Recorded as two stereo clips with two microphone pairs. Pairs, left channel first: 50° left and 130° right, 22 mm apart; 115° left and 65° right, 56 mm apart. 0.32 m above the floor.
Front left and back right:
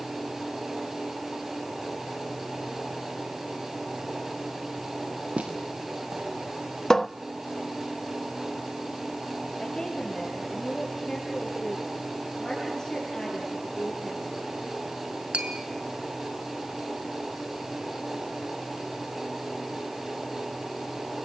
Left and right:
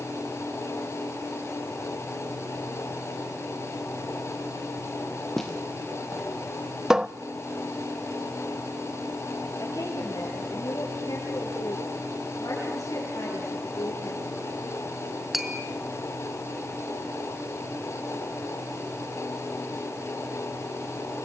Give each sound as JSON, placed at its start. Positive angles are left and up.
{"t": 5.4, "sound": "footsteps", "azimuth_deg": -155, "distance_m": 5.0}
{"t": 6.9, "sound": "a cupboard door", "azimuth_deg": 0, "distance_m": 0.5}
{"t": 9.6, "sound": "a woman speaking", "azimuth_deg": 110, "distance_m": 8.5}
{"t": 15.3, "sound": "tapping", "azimuth_deg": -150, "distance_m": 2.0}